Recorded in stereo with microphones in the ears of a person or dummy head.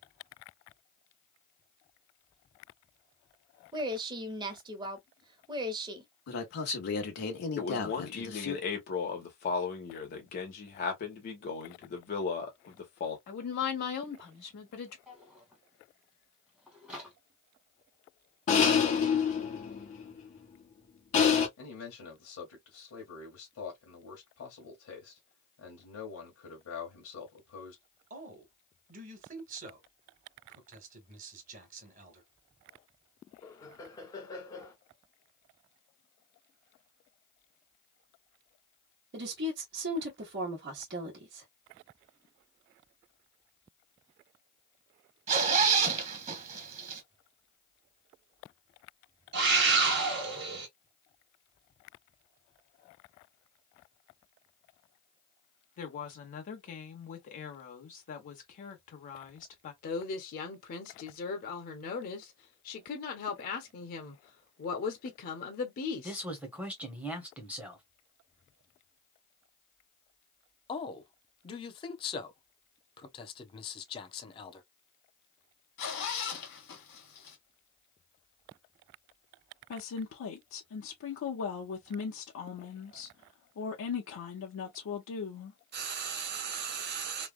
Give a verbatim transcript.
Where is she, you nasty wild? Where is she? Would I possibly entertain any doubt? It was one evening in April of the following year that Genji happened to be going to the villa of the fall. I wouldn't mind my own punishment, but it... Any mention of the subject of slavery was thought in the worst possible taste, and no one could avow himself opposed. Oh, do you think so? Protested Missus Jackson Elder. The disputes soon took the form of hostilities. There was another game with arrows that was characterized by... Though this young prince deserved all her notice, she could not help asking him what was become of the beast. This was the question he asked himself. Oh, do you think so? Protested Missus Jackson Elder. Press in plates and sprinkle well with minced almonds, or any kind of nuts will do.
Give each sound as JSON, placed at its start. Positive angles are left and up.
{"t": 3.7, "sound": "a woman speaking", "side_deg": -25, "distance_m": 1.0}
{"t": 6.3, "sound": "a man speaking", "side_deg": 60, "distance_m": 1.1}
{"t": 7.6, "sound": "a man speaking", "side_deg": 40, "distance_m": 0.7}
{"t": 13.3, "sound": "a woman speaking", "side_deg": 60, "distance_m": 1.4}
{"t": 15.1, "sound": "a drawer", "side_deg": -5, "distance_m": 1.3}
{"t": 18.5, "sound": "a rattle", "side_deg": 45, "distance_m": 0.8}
{"t": 21.6, "sound": "a man speaking", "side_deg": 75, "distance_m": 1.2}
{"t": 28.1, "sound": "a man speaking", "side_deg": -45, "distance_m": 1.4}
{"t": 33.4, "sound": "laughter", "side_deg": 20, "distance_m": 0.9}
{"t": 39.1, "sound": "a woman speaking", "side_deg": -60, "distance_m": 1.2}
{"t": 45.3, "sound": "a zipper", "side_deg": -35, "distance_m": 1.5}
{"t": 49.3, "sound": "a scream", "side_deg": -60, "distance_m": 1.1}
{"t": 55.8, "sound": "a woman speaking", "side_deg": 45, "distance_m": 1.1}
{"t": 59.8, "sound": "a woman speaking", "side_deg": 50, "distance_m": 0.7}
{"t": 66.0, "sound": "a man speaking", "side_deg": -5, "distance_m": 1.0}
{"t": 70.7, "sound": "a man speaking", "side_deg": 30, "distance_m": 0.9}
{"t": 75.8, "sound": "a zipper", "side_deg": 55, "distance_m": 1.8}
{"t": 79.7, "sound": "a woman speaking", "side_deg": 70, "distance_m": 0.8}
{"t": 85.7, "sound": "frying", "side_deg": -55, "distance_m": 0.6}